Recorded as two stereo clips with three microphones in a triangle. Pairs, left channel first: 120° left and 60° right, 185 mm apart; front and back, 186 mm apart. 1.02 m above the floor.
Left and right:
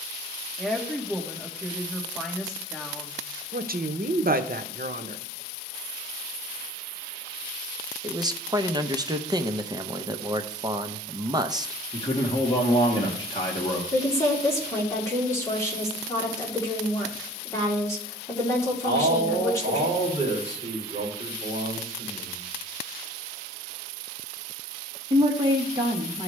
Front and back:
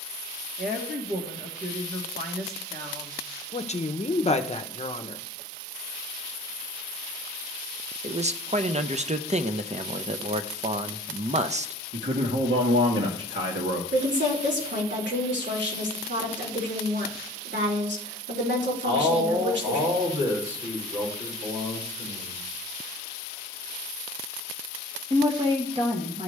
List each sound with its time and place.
0.6 s a woman speaking: 145° right, 1.6 m
3.5 s a woman speaking: 45° right, 0.7 m
8.0 s a man speaking: 125° right, 0.6 m
11.9 s a man speaking: 175° right, 1.5 m
13.9 s a woman speaking: 165° right, 3 m
18.8 s a man speaking: 120° right, 3 m
25.1 s a woman speaking: 125° right, 1.2 m